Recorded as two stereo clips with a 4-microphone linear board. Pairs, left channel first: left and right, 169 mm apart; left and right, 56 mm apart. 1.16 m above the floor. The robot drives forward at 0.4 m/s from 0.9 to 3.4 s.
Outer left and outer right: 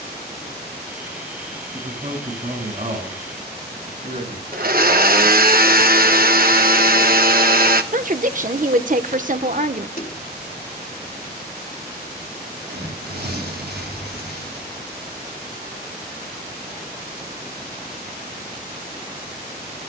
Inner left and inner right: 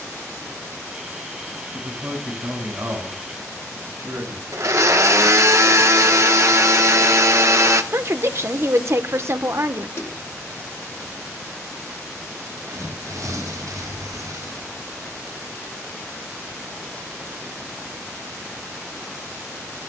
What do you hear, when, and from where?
1.7 s a man speaking: 40° right (ahead or behind), 6.5 m; by 4.4 s 45° right (ahead or behind), 6 m
4.5 s a blender: 60° right (ahead or behind), 1.0 m
7.9 s a woman speaking: 50° right (ahead or behind), 0.9 m
10.0 s a snare drum: 55° left (ahead or behind), 3 m
12.7 s tearing paper: 80° right, 7.5 m